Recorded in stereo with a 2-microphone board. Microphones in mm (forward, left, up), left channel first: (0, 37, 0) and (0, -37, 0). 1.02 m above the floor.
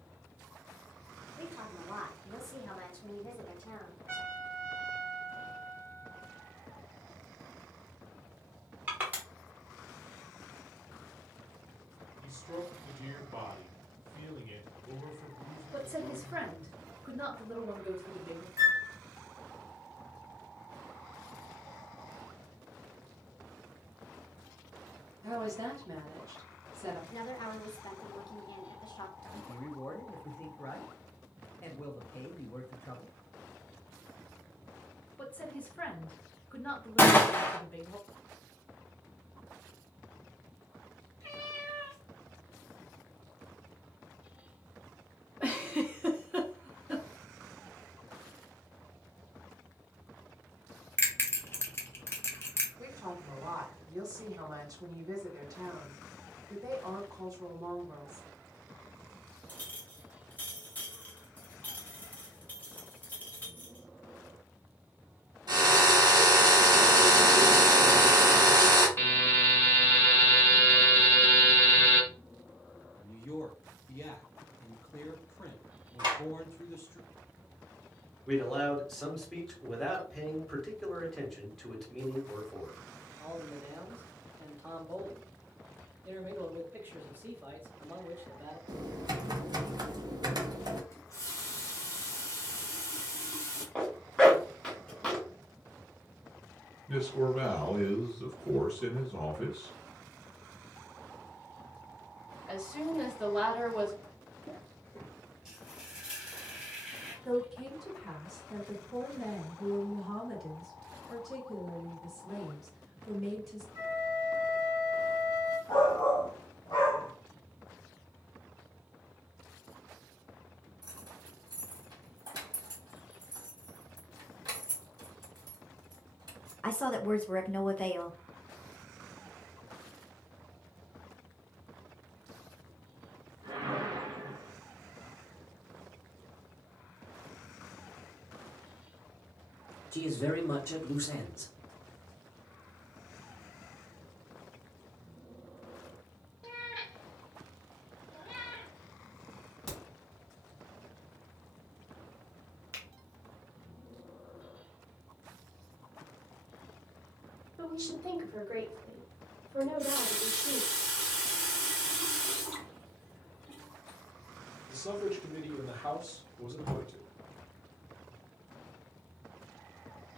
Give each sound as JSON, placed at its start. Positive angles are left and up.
{"t": 1.4, "sound": "a woman speaking", "side_deg": -35, "distance_m": 0.8}
{"t": 4.1, "sound": "a trumpet", "side_deg": -35, "distance_m": 0.8}
{"t": 8.9, "sound": "crushing", "side_deg": -20, "distance_m": 1.3}
{"t": 12.2, "sound": "a man speaking", "side_deg": -30, "distance_m": 1.2}
{"t": 15.7, "sound": "a woman speaking", "side_deg": -30, "distance_m": 1.1}
{"t": 18.6, "sound": "a flute", "side_deg": -50, "distance_m": 0.8}
{"t": 25.2, "sound": "a woman speaking", "side_deg": -45, "distance_m": 1.0}
{"t": 27.1, "sound": "a woman speaking", "side_deg": 70, "distance_m": 0.6}
{"t": 29.2, "sound": "a man speaking", "side_deg": 30, "distance_m": 0.6}
{"t": 35.2, "sound": "a woman speaking", "side_deg": 20, "distance_m": 0.7}
{"t": 37.0, "sound": "a gunshot", "side_deg": 25, "distance_m": 0.5}
{"t": 41.2, "sound": "a cat meowing", "side_deg": -50, "distance_m": 1.0}
{"t": 45.4, "sound": "a giggle", "side_deg": -20, "distance_m": 0.7}
{"t": 51.0, "sound": "a bell", "side_deg": 35, "distance_m": 0.6}
{"t": 52.8, "sound": "a woman speaking", "side_deg": -50, "distance_m": 1.1}
{"t": 59.5, "sound": "a clink", "side_deg": 25, "distance_m": 0.9}
{"t": 65.5, "sound": "a drill", "side_deg": -80, "distance_m": 1.3}
{"t": 69.0, "sound": "a buzzer", "side_deg": 30, "distance_m": 0.8}
{"t": 73.0, "sound": "a man speaking", "side_deg": 35, "distance_m": 0.7}
{"t": 76.0, "sound": "a clap", "side_deg": -80, "distance_m": 1.3}
{"t": 78.3, "sound": "a man speaking", "side_deg": 5, "distance_m": 1.1}
{"t": 83.2, "sound": "a man speaking", "side_deg": -30, "distance_m": 0.9}
{"t": 88.7, "sound": "typing on a keyboard", "side_deg": -70, "distance_m": 0.5}
{"t": 90.9, "sound": "a running tap", "side_deg": 45, "distance_m": 0.8}
{"t": 93.8, "sound": "a zipper", "side_deg": 10, "distance_m": 0.9}
{"t": 96.9, "sound": "a man speaking", "side_deg": 0, "distance_m": 0.9}
{"t": 102.5, "sound": "a woman speaking", "side_deg": -10, "distance_m": 1.1}
{"t": 104.0, "sound": "footsteps", "side_deg": -25, "distance_m": 1.3}
{"t": 105.5, "sound": "frying", "side_deg": -10, "distance_m": 1.0}
{"t": 107.2, "sound": "a woman speaking", "side_deg": 0, "distance_m": 1.5}
{"t": 113.8, "sound": "a flute", "side_deg": -75, "distance_m": 1.0}
{"t": 115.7, "sound": "a shout", "side_deg": 75, "distance_m": 0.9}
{"t": 120.8, "sound": "keys jangling", "side_deg": -65, "distance_m": 1.3}
{"t": 126.6, "sound": "a woman speaking", "side_deg": 20, "distance_m": 0.5}
{"t": 133.4, "sound": "a whoosh", "side_deg": -65, "distance_m": 0.6}
{"t": 139.9, "sound": "a man speaking", "side_deg": 35, "distance_m": 1.0}
{"t": 146.4, "sound": "a cat meowing", "side_deg": -5, "distance_m": 1.3}
{"t": 149.7, "sound": "a crack", "side_deg": 10, "distance_m": 1.4}
{"t": 152.7, "sound": "a finger snap", "side_deg": -35, "distance_m": 0.7}
{"t": 157.6, "sound": "a woman speaking", "side_deg": -55, "distance_m": 1.4}
{"t": 159.6, "sound": "a running tap", "side_deg": -10, "distance_m": 1.3}
{"t": 164.7, "sound": "a man speaking", "side_deg": -15, "distance_m": 1.2}
{"t": 166.6, "sound": "a drawer", "side_deg": -75, "distance_m": 1.5}